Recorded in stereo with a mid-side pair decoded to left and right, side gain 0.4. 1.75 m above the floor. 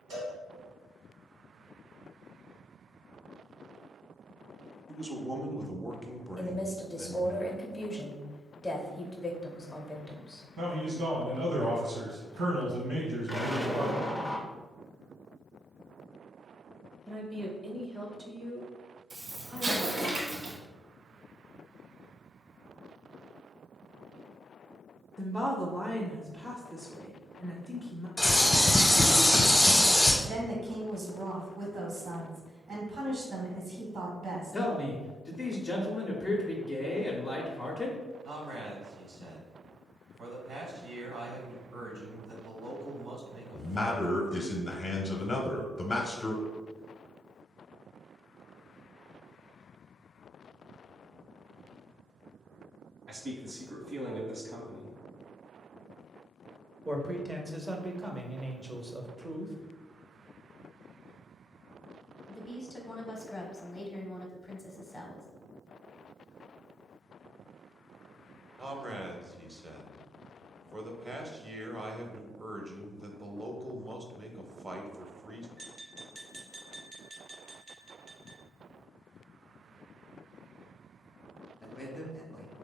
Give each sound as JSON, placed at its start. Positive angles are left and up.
{"t": 0.1, "sound": "a cowbell", "azimuth_deg": -65, "distance_m": 1.2}
{"t": 4.9, "sound": "a man speaking", "azimuth_deg": -15, "distance_m": 0.5}
{"t": 6.4, "sound": "a woman speaking", "azimuth_deg": 25, "distance_m": 0.7}
{"t": 10.6, "sound": "a man speaking", "azimuth_deg": -65, "distance_m": 1.1}
{"t": 13.3, "sound": "an explosion", "azimuth_deg": 10, "distance_m": 0.6}
{"t": 17.1, "sound": "a woman speaking", "azimuth_deg": -35, "distance_m": 0.7}
{"t": 19.1, "sound": "an explosion", "azimuth_deg": -65, "distance_m": 1.2}
{"t": 25.2, "sound": "a woman speaking", "azimuth_deg": -10, "distance_m": 0.5}
{"t": 28.2, "sound": "a bird", "azimuth_deg": 25, "distance_m": 0.9}
{"t": 30.2, "sound": "a woman speaking", "azimuth_deg": -65, "distance_m": 1.1}
{"t": 34.5, "sound": "a man speaking", "azimuth_deg": 35, "distance_m": 0.6}
{"t": 38.2, "sound": "a man speaking", "azimuth_deg": -70, "distance_m": 1.1}
{"t": 43.5, "sound": "a man speaking", "azimuth_deg": 35, "distance_m": 0.8}
{"t": 53.1, "sound": "a man speaking", "azimuth_deg": -45, "distance_m": 0.8}
{"t": 56.9, "sound": "a man speaking", "azimuth_deg": -10, "distance_m": 0.6}
{"t": 62.3, "sound": "a woman speaking", "azimuth_deg": 30, "distance_m": 0.9}
{"t": 68.6, "sound": "a man speaking", "azimuth_deg": -25, "distance_m": 0.6}
{"t": 75.6, "sound": "tapping", "azimuth_deg": -55, "distance_m": 1.0}
{"t": 81.6, "sound": "a man speaking", "azimuth_deg": 15, "distance_m": 0.5}